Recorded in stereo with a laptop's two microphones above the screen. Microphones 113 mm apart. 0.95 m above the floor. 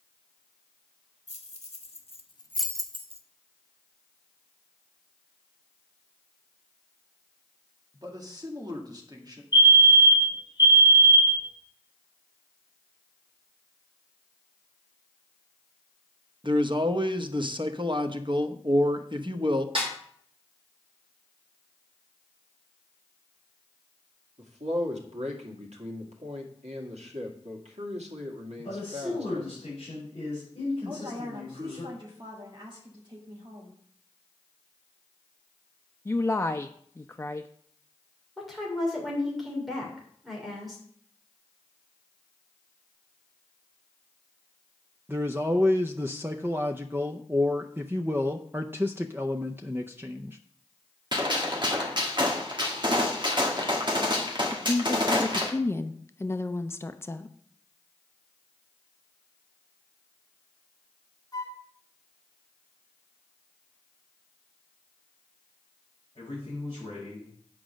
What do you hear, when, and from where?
1.3 s keys jangling: 80° left, 2 m; by 3.2 s 60° right (ahead or behind), 1.1 m
7.9 s a man speaking: 35° right (ahead or behind), 1.5 m
9.5 s a fire alarm: 40° left (ahead or behind), 1.7 m
16.4 s a man speaking: 45° right (ahead or behind), 0.9 m
19.8 s a snare drum: 50° right (ahead or behind), 2.5 m
24.4 s a man speaking: 75° right (ahead or behind), 1.9 m
28.6 s a man speaking: 50° left (ahead or behind), 5.5 m
30.9 s a woman speaking: 45° right (ahead or behind), 1.5 m
36.0 s a woman speaking: 20° left (ahead or behind), 0.5 m
38.4 s a woman speaking: centre (ahead or behind), 2.5 m
45.1 s a man speaking: 20° right (ahead or behind), 0.5 m
51.1 s a gunshot: 45° right (ahead or behind), 1.3 m
54.5 s a woman speaking: 25° left (ahead or behind), 0.7 m
61.3 s a flute: 30° left (ahead or behind), 0.9 m
66.2 s a man speaking: 45° left (ahead or behind), 5.5 m